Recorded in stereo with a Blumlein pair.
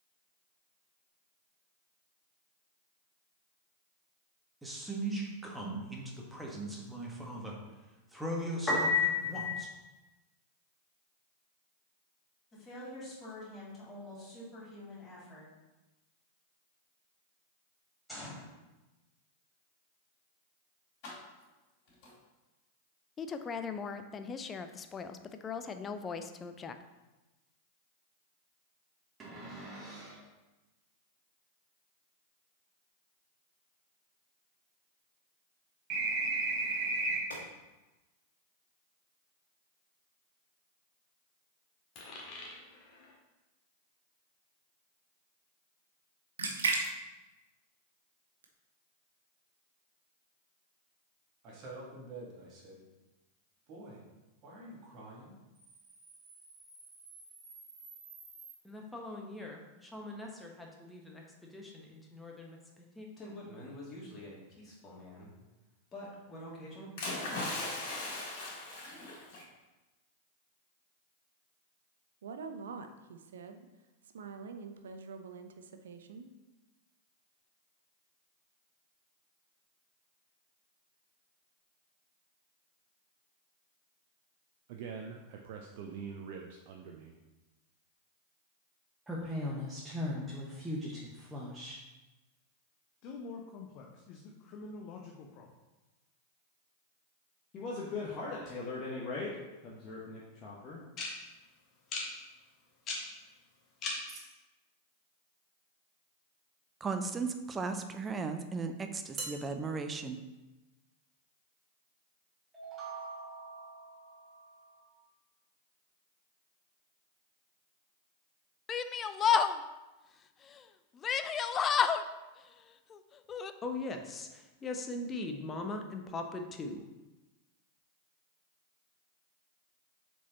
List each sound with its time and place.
4.6 s a man speaking: 5° right, 1.7 m
8.7 s a piano: 15° left, 1.4 m
12.5 s a woman speaking: 20° left, 3.5 m
18.1 s a gunshot: 5° left, 3 m
21.0 s keys jangling: 45° left, 3.5 m
23.2 s a woman speaking: 20° left, 0.5 m
29.2 s a cupboard door: 20° right, 2.5 m
35.9 s an alarm: 35° right, 1.4 m
37.3 s a gunshot: 65° left, 1.4 m
42.0 s a dropped coin: 35° left, 1.7 m
46.4 s a splash: 70° right, 0.9 m
51.4 s a man speaking: 40° right, 2.5 m
55.5 s a camera shutter: 30° right, 3.5 m
58.6 s a woman speaking: 5° left, 1.3 m
63.2 s a man speaking: 25° left, 2.5 m
67.0 s a splash: 50° left, 3.5 m
72.2 s a woman speaking: 65° right, 0.7 m
84.7 s a man speaking: 50° right, 0.6 m
89.1 s a woman speaking: 10° right, 1.2 m
93.0 s a man speaking: 40° left, 0.8 m
97.5 s a man speaking: 30° left, 1.3 m
101.0 s ticking: 30° left, 1.5 m
104.1 s a dropped coin: 25° right, 3.5 m
106.8 s a woman speaking: 20° right, 0.6 m
109.2 s dishes clattering: 20° right, 2.5 m
112.5 s a chime: 20° right, 2 m
118.7 s a shout: 25° left, 0.5 m
123.6 s a woman speaking: 20° left, 0.9 m